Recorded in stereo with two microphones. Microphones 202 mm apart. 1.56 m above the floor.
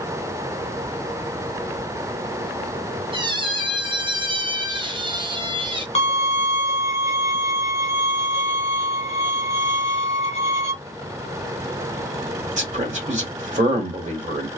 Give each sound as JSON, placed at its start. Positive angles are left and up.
{"t": 3.1, "sound": "a squeak", "side_deg": -25, "distance_m": 0.9}
{"t": 6.0, "sound": "a violin", "side_deg": 35, "distance_m": 0.8}
{"t": 12.6, "sound": "a man speaking", "side_deg": -40, "distance_m": 1.5}